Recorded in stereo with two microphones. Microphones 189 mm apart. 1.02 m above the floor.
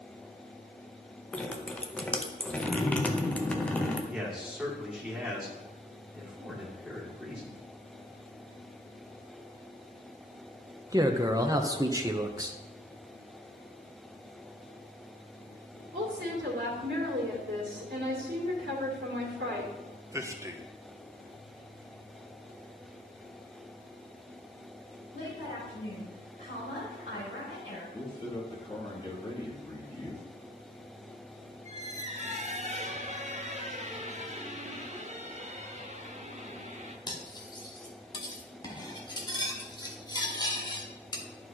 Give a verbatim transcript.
Yes, certainly she has, and for an imperative reason. Dear girl, how sweet she looks. Old Santa laughed merrily at this, and I soon recovered from my fright. Fifty. Late that afternoon, Palma, Ira, and Eric. We'll fit up the car and get ready for you.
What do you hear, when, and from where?
1.3 s dripping: 5° left (ahead or behind), 0.8 m
4.1 s a man speaking: 5° right (ahead or behind), 2 m
10.9 s a man speaking: 20° right (ahead or behind), 0.6 m
15.9 s a woman speaking: 65° right (ahead or behind), 2.5 m
20.1 s a man speaking: 15° right (ahead or behind), 0.6 m
25.1 s a woman speaking: 80° left, 2.5 m
27.9 s a man speaking: 25° left (ahead or behind), 2 m
31.6 s a squeak: 35° right (ahead or behind), 0.7 m
37.1 s cutlery clinking: 20° left (ahead or behind), 1.1 m